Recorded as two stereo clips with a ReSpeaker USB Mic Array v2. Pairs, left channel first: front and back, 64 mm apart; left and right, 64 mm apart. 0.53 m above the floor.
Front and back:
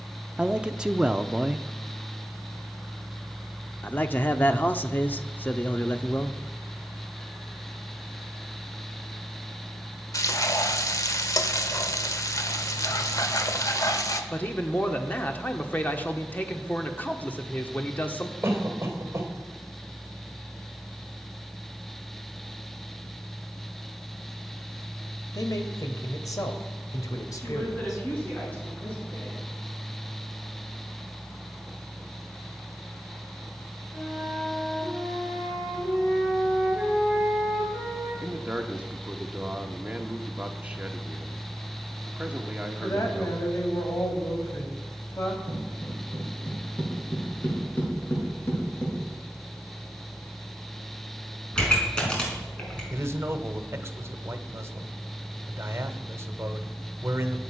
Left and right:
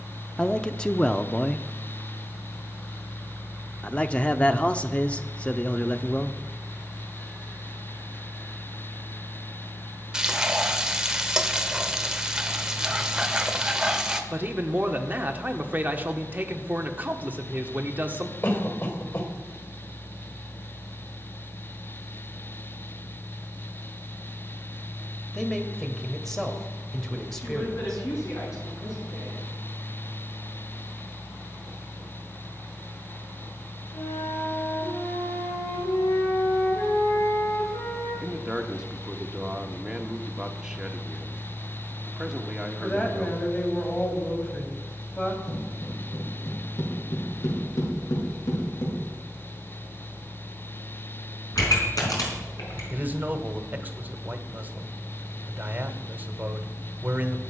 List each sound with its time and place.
0.4 s a man speaking: 140° left, 0.6 m
3.8 s a man speaking: 30° left, 0.8 m
10.1 s frying: 10° right, 1.2 m
14.3 s a man speaking: 45° right, 1.3 m
18.4 s a cough: 135° left, 3 m
25.3 s a man speaking: 10° left, 1.9 m
27.4 s a woman speaking: 60° left, 7.5 m
33.9 s a flute: 90° left, 8 m
38.2 s a man speaking: 145° right, 1.2 m
42.8 s a woman speaking: 25° left, 3 m
45.5 s footsteps: 70° left, 7.5 m; by 49.0 s 55° left, 7 m
51.5 s a pop: 75° left, 4 m
52.9 s a man speaking: 145° right, 1.3 m